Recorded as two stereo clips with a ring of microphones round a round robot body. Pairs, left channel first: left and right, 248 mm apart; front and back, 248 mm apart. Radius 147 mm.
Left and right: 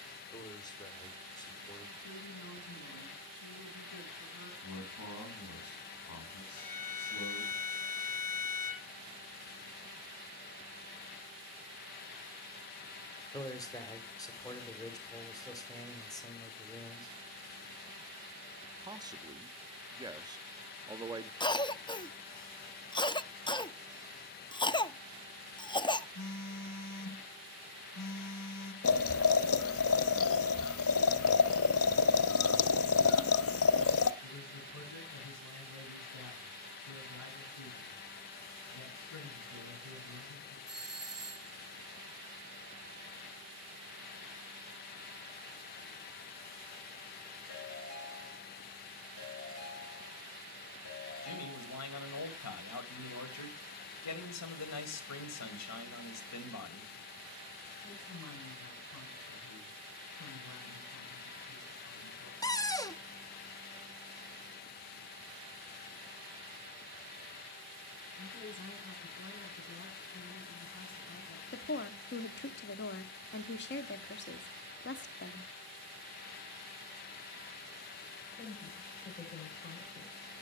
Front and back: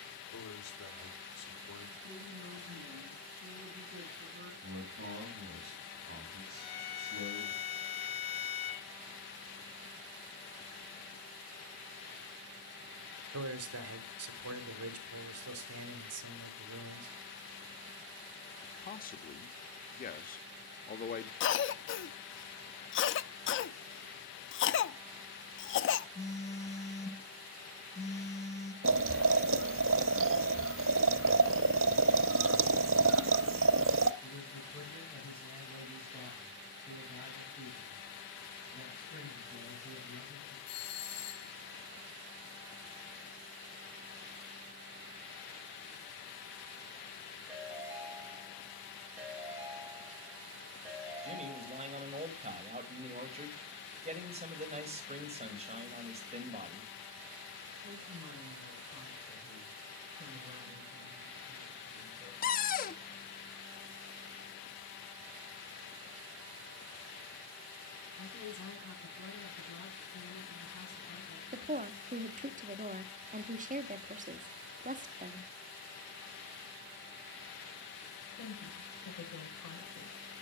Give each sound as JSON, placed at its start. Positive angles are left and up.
{"t": 0.3, "sound": "a man speaking", "azimuth_deg": 15, "distance_m": 3.0}
{"t": 2.0, "sound": "a woman speaking", "azimuth_deg": 125, "distance_m": 5.0}
{"t": 4.6, "sound": "a man speaking", "azimuth_deg": 125, "distance_m": 4.0}
{"t": 6.5, "sound": "a violin", "azimuth_deg": 30, "distance_m": 8.5}
{"t": 13.3, "sound": "a man speaking", "azimuth_deg": 165, "distance_m": 1.9}
{"t": 18.8, "sound": "a man speaking", "azimuth_deg": -25, "distance_m": 1.0}
{"t": 21.4, "sound": "a cough", "azimuth_deg": 20, "distance_m": 0.9}
{"t": 26.1, "sound": "a phone buzzing", "azimuth_deg": 80, "distance_m": 1.2}
{"t": 28.8, "sound": "boiling", "azimuth_deg": 135, "distance_m": 0.7}
{"t": 34.2, "sound": "a man speaking", "azimuth_deg": 70, "distance_m": 6.0}
{"t": 40.7, "sound": "a doorbell", "azimuth_deg": -5, "distance_m": 3.5}
{"t": 47.5, "sound": "a ringtone", "azimuth_deg": 95, "distance_m": 7.0}
{"t": 51.2, "sound": "a man speaking", "azimuth_deg": 110, "distance_m": 2.5}
{"t": 57.8, "sound": "a woman speaking", "azimuth_deg": 105, "distance_m": 8.0}
{"t": 62.4, "sound": "a cupboard door", "azimuth_deg": 20, "distance_m": 0.8}
{"t": 68.2, "sound": "a woman speaking", "azimuth_deg": 45, "distance_m": 7.5}
{"t": 71.5, "sound": "a woman speaking", "azimuth_deg": 125, "distance_m": 1.5}
{"t": 78.4, "sound": "a woman speaking", "azimuth_deg": 35, "distance_m": 9.0}